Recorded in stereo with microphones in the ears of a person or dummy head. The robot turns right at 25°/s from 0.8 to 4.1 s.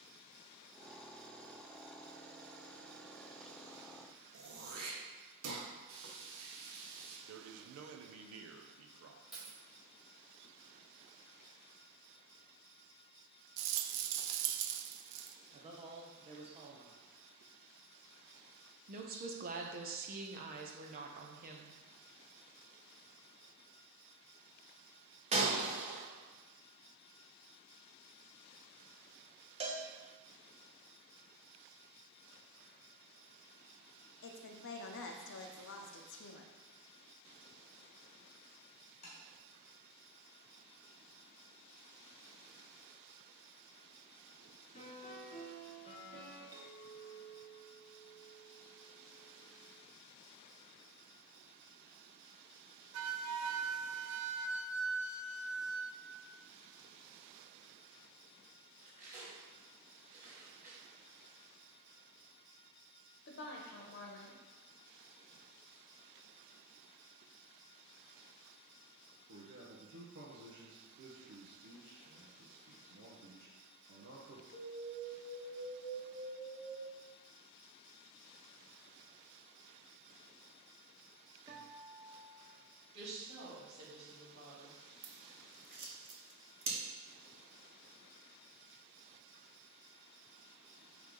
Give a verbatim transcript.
There is no enemy near, he cried. Above all, there was Alma. Noakes was glad those seeing eyes were not on him. It's been playing on us till it's lost its humor. Goodbye, Count Marlin. For example, the two propositions is free speech and free speech not speech are not good. Just so, said Missus LaFarge.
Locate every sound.
4.3 s throat clearing: 70° right (ahead or behind), 1.5 m
5.9 s frying: 65° right (ahead or behind), 1.4 m
7.3 s a man speaking: 70° right (ahead or behind), 0.8 m
9.3 s a dropped coin: 5° right (ahead or behind), 1.8 m
13.6 s a rattle: 80° right, 0.7 m
15.5 s a man speaking: 30° right (ahead or behind), 1.1 m
18.9 s a woman speaking: 40° right (ahead or behind), 0.8 m
25.3 s breaking glass: 35° right (ahead or behind), 1.1 m
29.6 s a cowbell: 35° right (ahead or behind), 0.6 m
34.2 s a woman speaking: 65° left (ahead or behind), 0.7 m
39.0 s tapping: 50° left (ahead or behind), 1.5 m
44.8 s a piano: 45° left (ahead or behind), 3 m
46.5 s a clink: 25° right (ahead or behind), 1.7 m
52.9 s a flute: 70° right (ahead or behind), 0.6 m
58.8 s cutlery clinking: 50° right (ahead or behind), 3 m
63.3 s a woman speaking: 55° left (ahead or behind), 0.9 m
69.3 s a man speaking: 80° right, 1.3 m
74.5 s an alarm: 45° left (ahead or behind), 1.1 m
81.5 s a guitar: 15° right (ahead or behind), 1.6 m
82.9 s a woman speaking: 35° right (ahead or behind), 3 m
85.0 s scissors: 60° right (ahead or behind), 1.7 m